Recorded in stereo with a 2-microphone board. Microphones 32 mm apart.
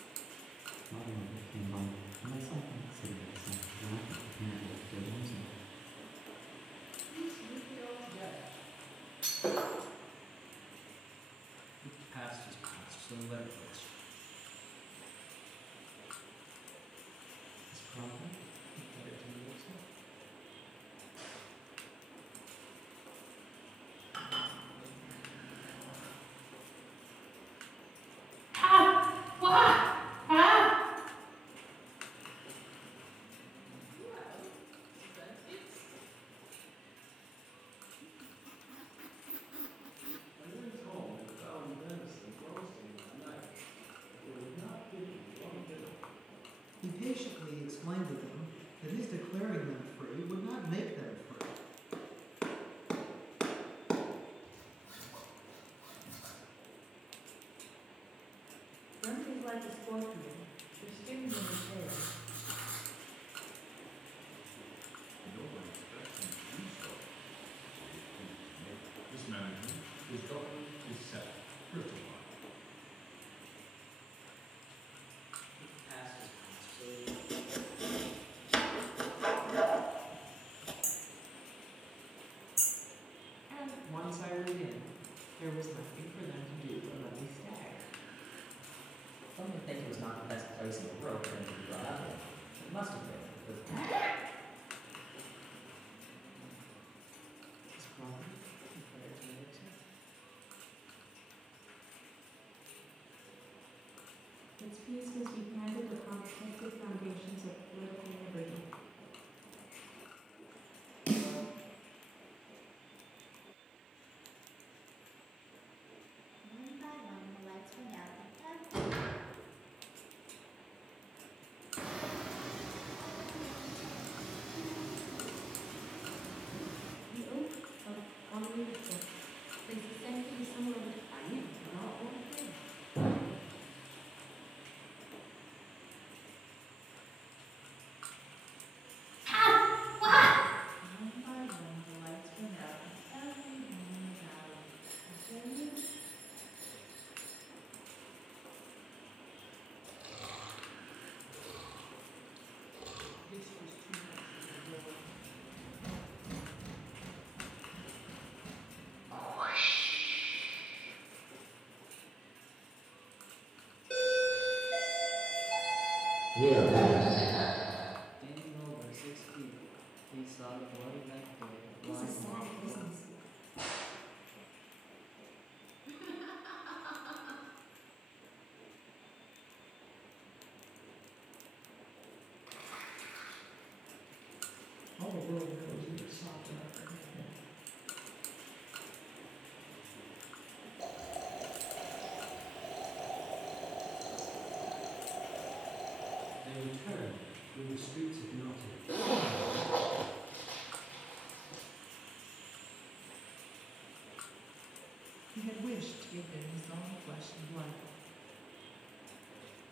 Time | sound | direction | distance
0.9 | a man speaking | 20° right (ahead or behind) | 1.3 m
7.1 | a woman speaking | 15° left (ahead or behind) | 1.7 m
9.2 | breaking glass | 45° left (ahead or behind) | 2.5 m
11.8 | a man speaking | centre (ahead or behind) | 1.2 m
17.7 | a man speaking | 10° right (ahead or behind) | 1.2 m
21.1 | a crack | 15° left (ahead or behind) | 1.4 m
24.1 | dishes clattering | 20° left (ahead or behind) | 1.9 m
28.5 | a scream | 25° right (ahead or behind) | 1.5 m
33.9 | a woman speaking | 20° left (ahead or behind) | 2.0 m
38.0 | a squeak | 25° right (ahead or behind) | 0.5 m
40.4 | a man speaking | 40° left (ahead or behind) | 2.5 m
46.8 | a man speaking | 20° left (ahead or behind) | 1.6 m
51.4 | a clap | 25° left (ahead or behind) | 0.9 m
54.4 | a zipper | 70° left (ahead or behind) | 2.5 m
59.0 | a woman speaking | 35° left (ahead or behind) | 1.9 m
61.2 | writing | 40° left (ahead or behind) | 1.8 m
65.2 | a man speaking | 15° right (ahead or behind) | 1.1 m
69.1 | a man speaking | 30° left (ahead or behind) | 1.9 m
75.6 | a man speaking | 10° left (ahead or behind) | 1.9 m
77.1 | chopping | 20° left (ahead or behind) | 0.6 m
80.8 | hammering | centre (ahead or behind) | 1.8 m
83.5 | a woman speaking | 5° left (ahead or behind) | 1.4 m
89.4 | a man speaking | 15° left (ahead or behind) | 2.5 m
93.7 | a zipper | 40° left (ahead or behind) | 1.5 m
97.8 | a man speaking | 10° left (ahead or behind) | 1.1 m
104.6 | a woman speaking | 5° right (ahead or behind) | 1.1 m
111.1 | a snare drum | 60° left (ahead or behind) | 2 m
116.4 | a woman speaking | 5° left (ahead or behind) | 2.5 m
118.7 | a whoosh | 10° right (ahead or behind) | 1.5 m
121.8 | footsteps | 20° right (ahead or behind) | 0.6 m
127.1 | a woman speaking | 15° left (ahead or behind) | 1.0 m
131.1 | a woman speaking | 15° left (ahead or behind) | 1.5 m
132.9 | a thud | 75° left (ahead or behind) | 1.0 m
139.3 | a scream | 10° right (ahead or behind) | 1.8 m
140.8 | a woman speaking | 40° left (ahead or behind) | 1.7 m
144.8 | a bell | 65° left (ahead or behind) | 2 m
149.8 | chewing | 40° right (ahead or behind) | 0.8 m
153.2 | a woman speaking | 40° left (ahead or behind) | 1.6 m
155.0 | a rattle | 40° left (ahead or behind) | 1.5 m
159.1 | a whoosh | 35° right (ahead or behind) | 0.8 m
163.9 | a doorbell | 25° left (ahead or behind) | 2.5 m
168.2 | a man speaking | 30° left (ahead or behind) | 1.3 m
171.8 | a woman speaking | 20° left (ahead or behind) | 1.4 m
173.6 | a crack | 70° left (ahead or behind) | 2.5 m
175.9 | laughter | 50° left (ahead or behind) | 1.9 m
182.5 | crumpling | 65° left (ahead or behind) | 2.5 m
185.0 | a woman speaking | 30° right (ahead or behind) | 1.7 m
190.8 | boiling | 5° right (ahead or behind) | 1.3 m
196.4 | a man speaking | 15° right (ahead or behind) | 1.5 m
198.9 | a zipper | 85° left | 1.2 m
205.3 | a woman speaking | 10° right (ahead or behind) | 1.3 m